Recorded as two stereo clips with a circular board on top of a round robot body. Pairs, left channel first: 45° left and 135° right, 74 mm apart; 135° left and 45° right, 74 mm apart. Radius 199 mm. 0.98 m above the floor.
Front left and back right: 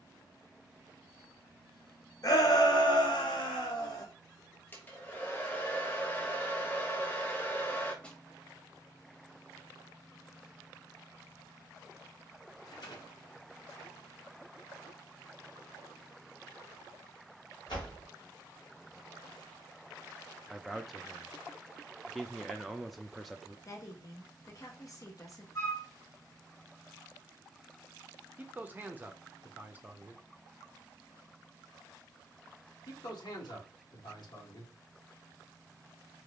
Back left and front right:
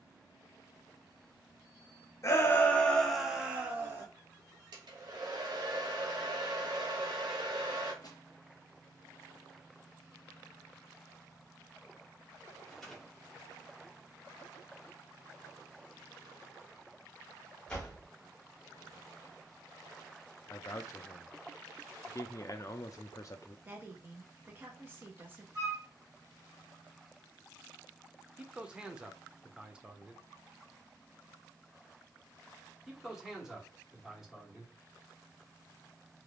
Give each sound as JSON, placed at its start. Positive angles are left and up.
{"t": 2.2, "sound": "a shout", "azimuth_deg": 85, "distance_m": 0.9}
{"t": 4.7, "sound": "a hair dryer", "azimuth_deg": -20, "distance_m": 0.6}
{"t": 8.0, "sound": "a snare drum", "azimuth_deg": 120, "distance_m": 0.9}
{"t": 12.7, "sound": "a rattle", "azimuth_deg": 50, "distance_m": 1.4}
{"t": 17.7, "sound": "a door slam", "azimuth_deg": 55, "distance_m": 1.4}
{"t": 20.5, "sound": "a man speaking", "azimuth_deg": 135, "distance_m": 0.5}
{"t": 23.6, "sound": "a woman speaking", "azimuth_deg": 15, "distance_m": 0.9}
{"t": 25.6, "sound": "a flute", "azimuth_deg": 10, "distance_m": 1.7}
{"t": 28.4, "sound": "a man speaking", "azimuth_deg": -105, "distance_m": 0.8}
{"t": 32.9, "sound": "a man speaking", "azimuth_deg": 40, "distance_m": 1.3}